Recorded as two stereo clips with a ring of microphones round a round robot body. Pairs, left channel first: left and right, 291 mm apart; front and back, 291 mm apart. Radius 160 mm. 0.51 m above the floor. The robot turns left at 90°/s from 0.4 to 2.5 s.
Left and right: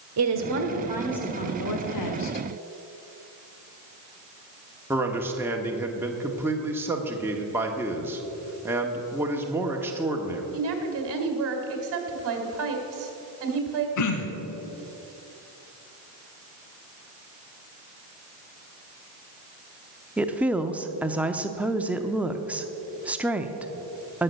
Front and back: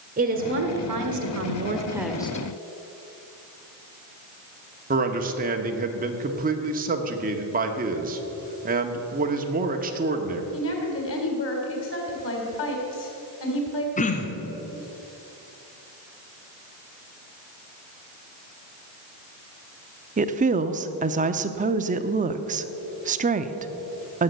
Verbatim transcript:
It is one of the finest upon the north coast. Her understanding had been completely subjugated by his, and what is more extraordinary, He never did any work except to play the pipes, and he played It feels, as I suppose it looks, straight.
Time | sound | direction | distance
0.2 | a woman speaking | 120° right | 1.3 m
4.9 | a man speaking | 165° right | 1.1 m
10.5 | a woman speaking | 50° right | 3 m
14.0 | throat clearing | 65° left | 1.5 m
20.2 | a woman speaking | 170° right | 0.7 m